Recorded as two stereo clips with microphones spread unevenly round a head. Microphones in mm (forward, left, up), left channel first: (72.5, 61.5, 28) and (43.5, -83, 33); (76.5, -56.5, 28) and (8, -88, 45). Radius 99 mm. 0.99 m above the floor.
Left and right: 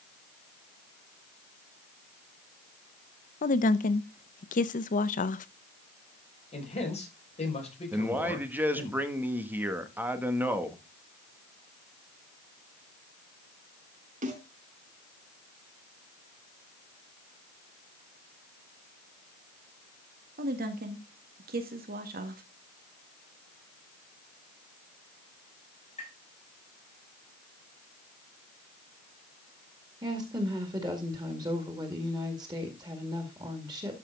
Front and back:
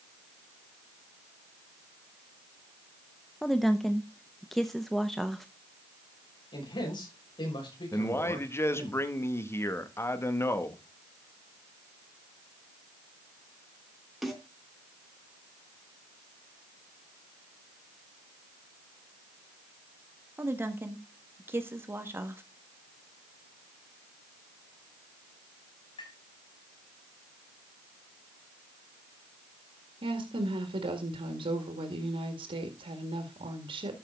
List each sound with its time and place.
3.4 s a woman speaking: 105° left, 0.8 m
6.5 s a man speaking: 35° left, 5.5 m
7.9 s a man speaking: 25° right, 1.8 m
14.2 s a snare drum: 70° right, 4 m
20.4 s a woman speaking: 90° right, 1.8 m
26.0 s tapping: 35° left, 5.5 m
30.0 s a woman speaking: 170° right, 1.8 m